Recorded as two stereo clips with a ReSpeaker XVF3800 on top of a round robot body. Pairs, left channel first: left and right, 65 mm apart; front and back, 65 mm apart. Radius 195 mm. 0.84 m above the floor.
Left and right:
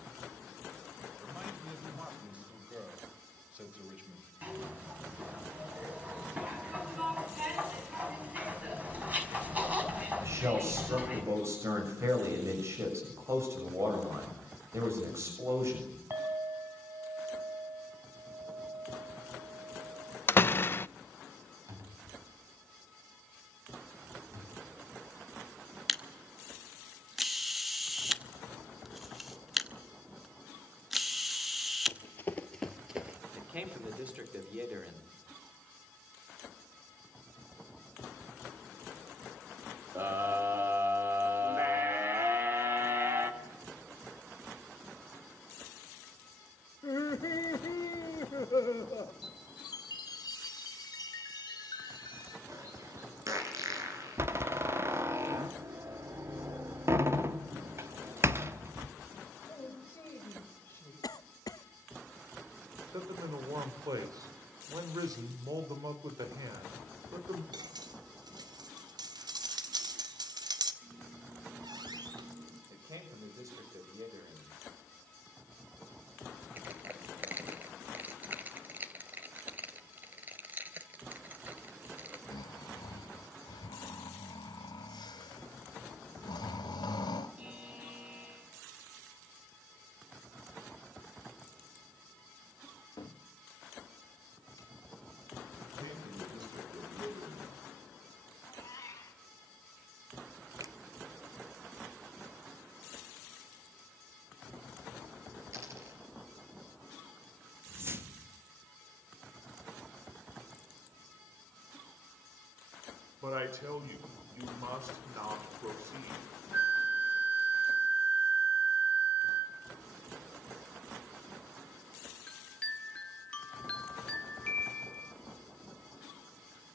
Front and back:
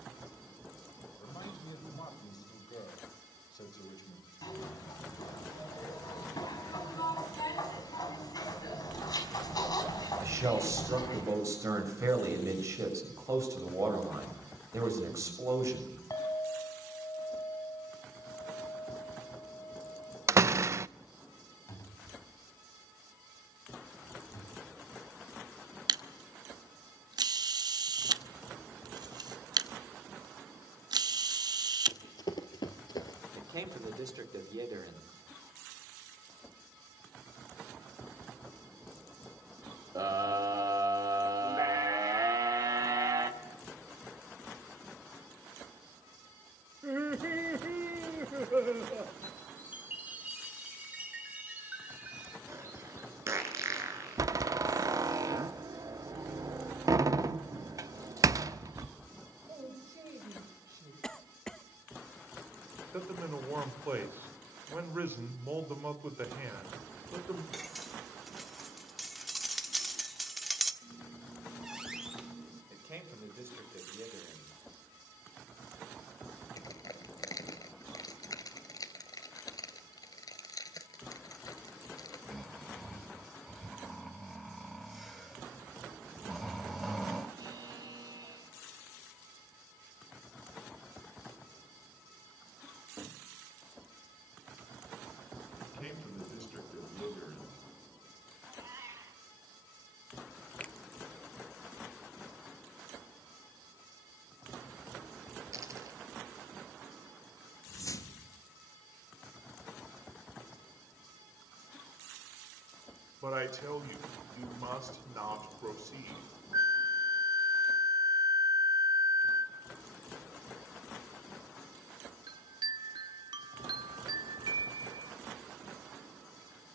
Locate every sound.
1.2 s a man speaking: 20° right, 5 m
4.4 s a zipper: 25° right, 6 m
10.2 s a man speaking: 140° right, 7 m
16.1 s a clink: 40° right, 4 m
20.3 s a door slam: 140° left, 0.7 m
21.7 s a cupboard door: 45° right, 4.5 m
25.9 s a camera shutter: straight behind, 1.2 m
31.9 s running footsteps: 40° left, 1.3 m; by 33.2 s 25° right, 1.1 m
33.4 s a man speaking: 160° right, 3.5 m
40.0 s a scream: 150° right, 3 m
46.8 s laughter: 120° left, 1.9 m
49.2 s a chime: 105° left, 0.5 m
52.5 s a bird: 135° right, 5.5 m
54.2 s a door slam: 145° right, 1.2 m
59.5 s a woman speaking: 145° left, 5.5 m
61.0 s a cough: 80° left, 1.2 m
62.9 s a man speaking: 125° right, 3 m
67.5 s cutlery clinking: 90° right, 1.8 m
70.8 s a squeak: 100° right, 2 m
72.7 s a man speaking: 130° right, 5.5 m
76.6 s crushing: 30° right, 1.7 m
82.3 s snoring: 90° left, 0.8 m
87.4 s a buzzer: 165° right, 5 m
92.7 s a cupboard door: 120° left, 1.3 m
95.6 s a man speaking: 85° right, 9 m
98.4 s a cat meowing: 130° left, 5 m
100.6 s a finger snap: 70° right, 1.2 m
105.5 s a dropped coin: 140° right, 4 m
107.7 s a whoosh: 35° right, 1.3 m
113.2 s a woman speaking: 140° right, 4 m
116.5 s a flute: 150° right, 1.2 m
122.3 s a chime: 165° left, 1.1 m